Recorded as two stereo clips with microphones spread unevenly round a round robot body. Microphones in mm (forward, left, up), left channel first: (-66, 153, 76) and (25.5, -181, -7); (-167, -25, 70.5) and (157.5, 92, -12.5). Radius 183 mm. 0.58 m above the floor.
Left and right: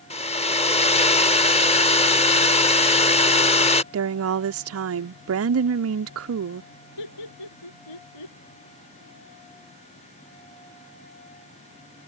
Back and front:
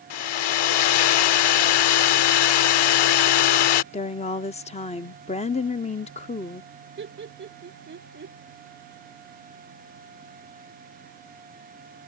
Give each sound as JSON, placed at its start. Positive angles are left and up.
{"t": 0.1, "sound": "a hair dryer", "azimuth_deg": 180}
{"t": 3.9, "sound": "a woman speaking", "azimuth_deg": -80}
{"t": 7.0, "sound": "laughter", "azimuth_deg": 80}